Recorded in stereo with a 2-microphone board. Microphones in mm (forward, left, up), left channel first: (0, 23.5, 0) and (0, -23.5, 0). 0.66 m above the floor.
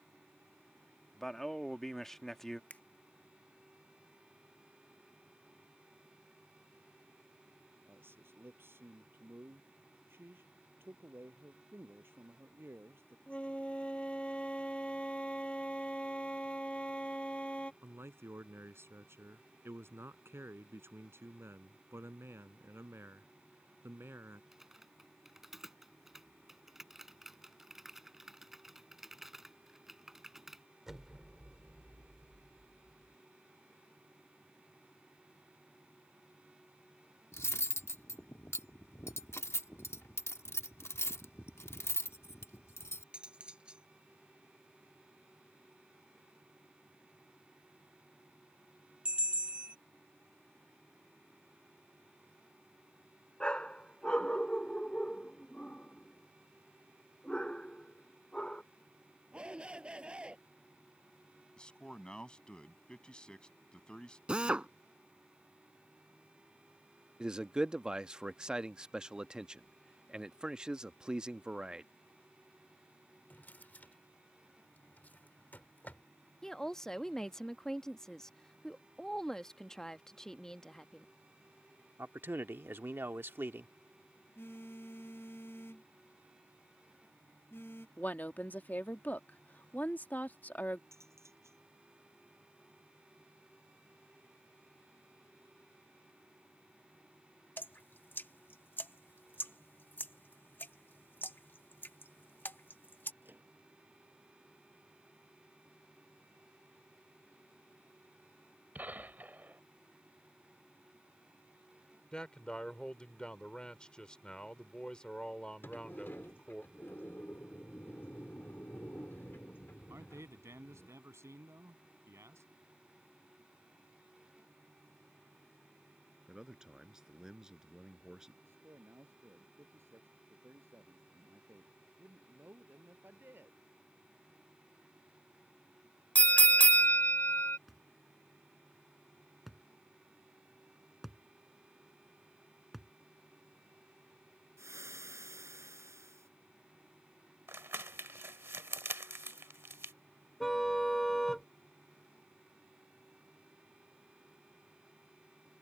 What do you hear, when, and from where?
1.1 s a man speaking: 10° left (ahead or behind)
2.7 s a finger snap: 35° left (ahead or behind)
7.8 s a man speaking: 55° right (ahead or behind)
13.3 s a flute: 25° left (ahead or behind)
17.8 s a man speaking: 60° right (ahead or behind)
24.5 s typing on a keyboard: 5° right (ahead or behind)
30.9 s an explosion: 10° right (ahead or behind)
37.3 s cutlery clinking: 70° left (ahead or behind)
43.1 s cutlery clinking: 20° right (ahead or behind)
49.0 s a bell: 20° right (ahead or behind)
53.4 s a dog barking: 20° left (ahead or behind)
59.3 s a shout: 25° right (ahead or behind)
61.6 s a man speaking: 20° left (ahead or behind)
64.3 s a drill: 20° right (ahead or behind)
67.2 s a man speaking: 15° right (ahead or behind)
73.3 s a drawer: 40° left (ahead or behind)
76.4 s a woman speaking: 15° left (ahead or behind)
82.0 s a man speaking: 55° right (ahead or behind)
84.3 s a phone buzzing: 60° left (ahead or behind)
88.0 s a woman speaking: 40° left (ahead or behind)
90.9 s cutlery clinking: 90° right
97.6 s dripping: 50° left (ahead or behind)
103.2 s a microwave: 45° right (ahead or behind)
108.8 s a gunshot: 40° right (ahead or behind)
112.1 s a man speaking: 20° left (ahead or behind)
115.6 s a sliding door: 50° left (ahead or behind)
119.9 s a man speaking: 80° right
126.3 s a man speaking: 10° right (ahead or behind)
128.4 s a man speaking: 55° right (ahead or behind)
132.0 s a woman speaking: 50° right (ahead or behind)
136.2 s a bell: 35° left (ahead or behind)
137.7 s a thud: centre (ahead or behind)
144.6 s frying: 85° right
147.5 s crumpling: 65° right (ahead or behind)
150.4 s a car horn: 10° left (ahead or behind)